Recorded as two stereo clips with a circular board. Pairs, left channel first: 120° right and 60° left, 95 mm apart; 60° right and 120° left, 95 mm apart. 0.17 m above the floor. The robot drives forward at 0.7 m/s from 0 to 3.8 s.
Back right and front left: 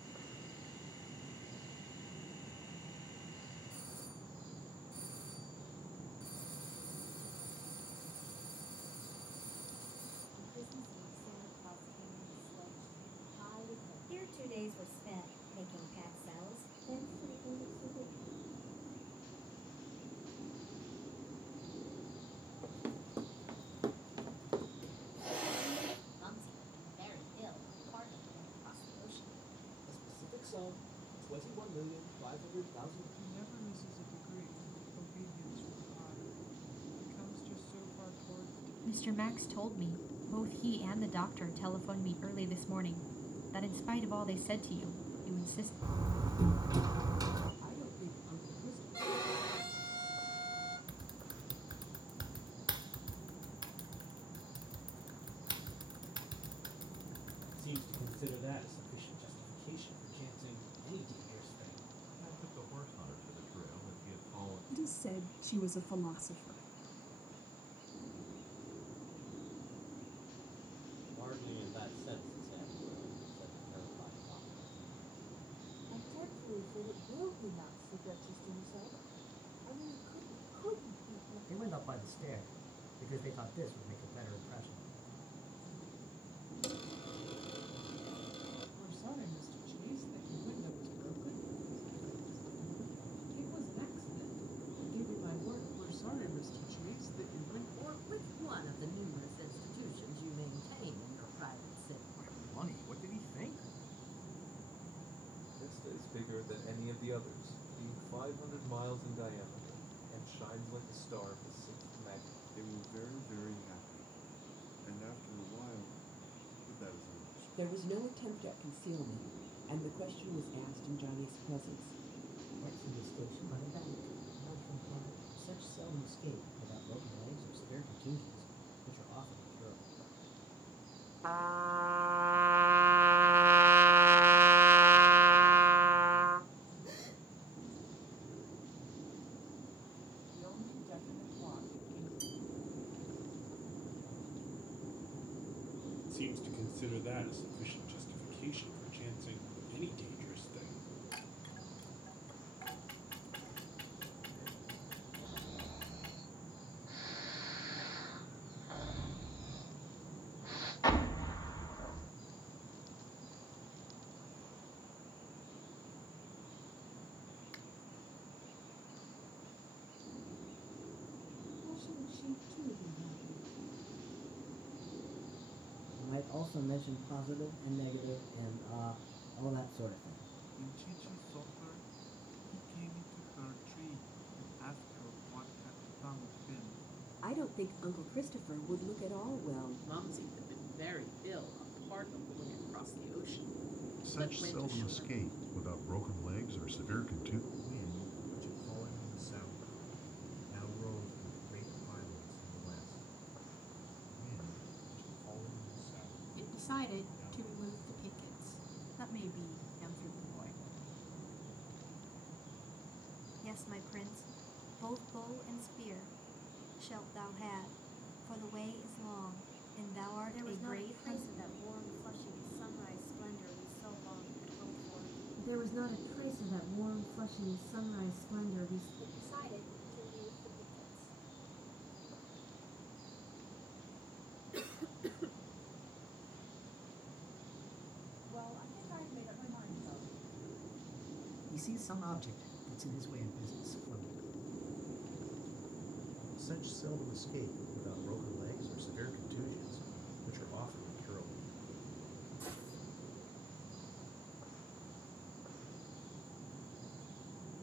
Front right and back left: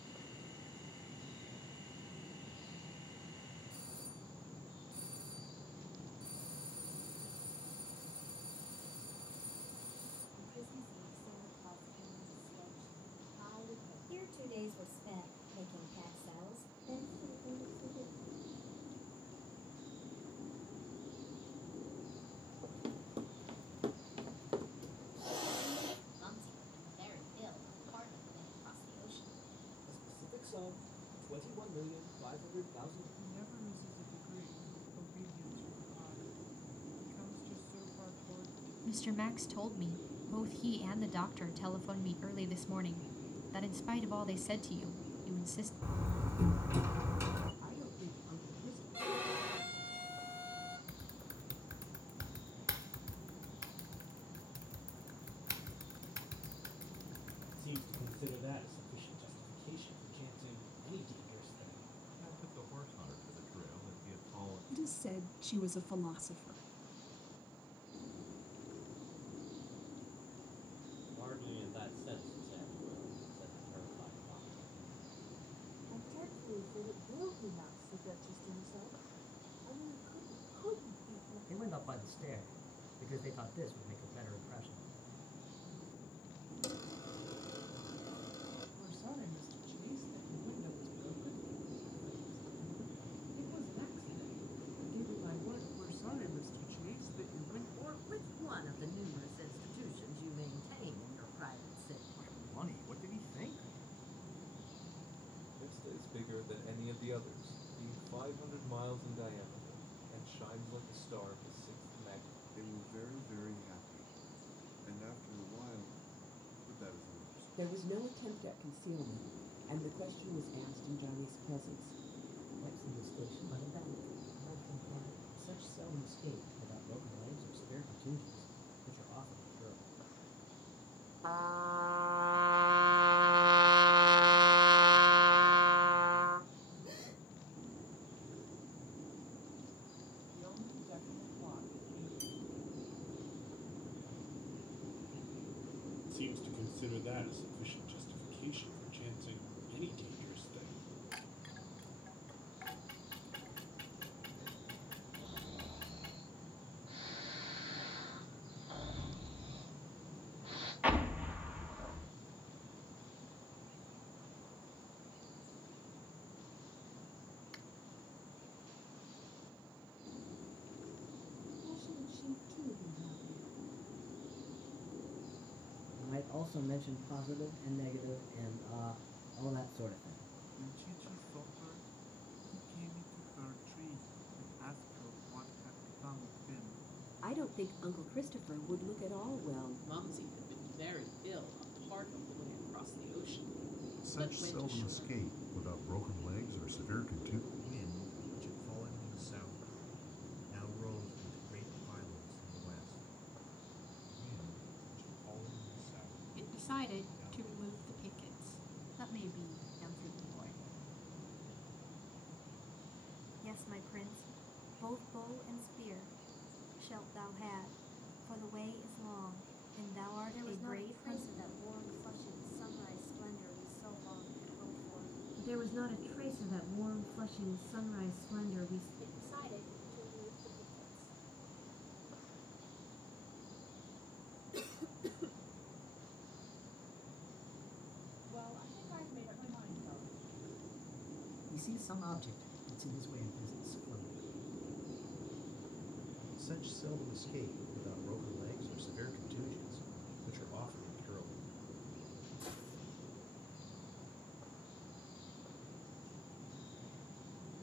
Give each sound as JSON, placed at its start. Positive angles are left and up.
{"t": 3.7, "sound": "a doorbell", "azimuth_deg": 115, "distance_m": 3.5}
{"t": 10.3, "sound": "a woman speaking", "azimuth_deg": 115, "distance_m": 6.0}
{"t": 14.1, "sound": "a woman speaking", "azimuth_deg": 135, "distance_m": 4.5}
{"t": 16.9, "sound": "a woman speaking", "azimuth_deg": 95, "distance_m": 3.0}
{"t": 22.6, "sound": "running footsteps", "azimuth_deg": 130, "distance_m": 1.6}
{"t": 24.8, "sound": "a hiss", "azimuth_deg": 135, "distance_m": 2.0}
{"t": 26.2, "sound": "a woman speaking", "azimuth_deg": 125, "distance_m": 5.5}
{"t": 29.9, "sound": "a man speaking", "azimuth_deg": 110, "distance_m": 4.5}
{"t": 33.2, "sound": "a woman speaking", "azimuth_deg": 165, "distance_m": 1.2}
{"t": 38.9, "sound": "a woman speaking", "azimuth_deg": -145, "distance_m": 1.0}
{"t": 45.8, "sound": "a door slam", "azimuth_deg": 75, "distance_m": 0.9}
{"t": 47.6, "sound": "a woman speaking", "azimuth_deg": 95, "distance_m": 6.0}
{"t": 48.9, "sound": "a violin", "azimuth_deg": -170, "distance_m": 2.0}
{"t": 50.9, "sound": "typing on a keyboard", "azimuth_deg": 75, "distance_m": 1.3}
{"t": 57.6, "sound": "a man speaking", "azimuth_deg": 100, "distance_m": 3.0}
{"t": 62.2, "sound": "a man speaking", "azimuth_deg": 85, "distance_m": 1.2}
{"t": 64.7, "sound": "a woman speaking", "azimuth_deg": -150, "distance_m": 1.2}
{"t": 71.1, "sound": "a man speaking", "azimuth_deg": 105, "distance_m": 5.0}
{"t": 75.9, "sound": "a woman speaking", "azimuth_deg": 85, "distance_m": 7.5}
{"t": 81.5, "sound": "a man speaking", "azimuth_deg": 65, "distance_m": 1.8}
{"t": 86.6, "sound": "a dropped coin", "azimuth_deg": -115, "distance_m": 1.1}
{"t": 88.8, "sound": "a woman speaking", "azimuth_deg": 95, "distance_m": 5.0}
{"t": 95.8, "sound": "a woman speaking", "azimuth_deg": -115, "distance_m": 1.6}
{"t": 97.8, "sound": "a woman speaking", "azimuth_deg": 70, "distance_m": 1.9}
{"t": 102.1, "sound": "a man speaking", "azimuth_deg": -90, "distance_m": 1.0}
{"t": 105.6, "sound": "a man speaking", "azimuth_deg": 110, "distance_m": 5.5}
{"t": 112.5, "sound": "a man speaking", "azimuth_deg": 180, "distance_m": 2.0}
{"t": 117.6, "sound": "a woman speaking", "azimuth_deg": 80, "distance_m": 3.0}
{"t": 122.6, "sound": "a woman speaking", "azimuth_deg": 115, "distance_m": 7.0}
{"t": 125.4, "sound": "a man speaking", "azimuth_deg": 85, "distance_m": 4.5}
{"t": 131.2, "sound": "a trumpet", "azimuth_deg": 115, "distance_m": 0.6}
{"t": 136.8, "sound": "a gasp", "azimuth_deg": 110, "distance_m": 3.5}
{"t": 140.3, "sound": "a woman speaking", "azimuth_deg": 125, "distance_m": 5.5}
{"t": 142.2, "sound": "a bell", "azimuth_deg": -170, "distance_m": 3.5}
{"t": 146.1, "sound": "a man speaking", "azimuth_deg": 120, "distance_m": 4.0}
{"t": 151.1, "sound": "a chime", "azimuth_deg": -160, "distance_m": 3.0}
{"t": 152.7, "sound": "ticking", "azimuth_deg": 170, "distance_m": 3.0}
{"t": 155.2, "sound": "snoring", "azimuth_deg": 120, "distance_m": 3.5}
{"t": 160.8, "sound": "an explosion", "azimuth_deg": -165, "distance_m": 1.4}
{"t": 167.5, "sound": "a finger snap", "azimuth_deg": -130, "distance_m": 1.4}
{"t": 171.6, "sound": "a woman speaking", "azimuth_deg": 85, "distance_m": 4.0}
{"t": 176.0, "sound": "a man speaking", "azimuth_deg": 75, "distance_m": 2.5}
{"t": 180.6, "sound": "a man speaking", "azimuth_deg": 175, "distance_m": 1.4}
{"t": 187.2, "sound": "a woman speaking", "azimuth_deg": -125, "distance_m": 1.2}
{"t": 189.9, "sound": "a woman speaking", "azimuth_deg": 115, "distance_m": 2.5}
{"t": 194.0, "sound": "a man speaking", "azimuth_deg": -60, "distance_m": 1.1}
{"t": 197.5, "sound": "a man speaking", "azimuth_deg": -150, "distance_m": 2.0}
{"t": 204.0, "sound": "a man speaking", "azimuth_deg": 175, "distance_m": 3.5}
{"t": 206.3, "sound": "a woman speaking", "azimuth_deg": -140, "distance_m": 2.0}
{"t": 209.0, "sound": "a woman speaking", "azimuth_deg": -120, "distance_m": 1.1}
{"t": 213.4, "sound": "a woman speaking", "azimuth_deg": 150, "distance_m": 1.0}
{"t": 220.2, "sound": "a woman speaking", "azimuth_deg": -70, "distance_m": 1.4}
{"t": 225.4, "sound": "a woman speaking", "azimuth_deg": 60, "distance_m": 1.6}
{"t": 229.0, "sound": "a woman speaking", "azimuth_deg": 110, "distance_m": 8.0}
{"t": 234.5, "sound": "a cough", "azimuth_deg": 135, "distance_m": 2.5}
{"t": 238.3, "sound": "a woman speaking", "azimuth_deg": 120, "distance_m": 5.5}
{"t": 241.5, "sound": "a man speaking", "azimuth_deg": -35, "distance_m": 1.5}
{"t": 246.4, "sound": "a man speaking", "azimuth_deg": 100, "distance_m": 2.5}
{"t": 252.4, "sound": "a gunshot", "azimuth_deg": 120, "distance_m": 5.0}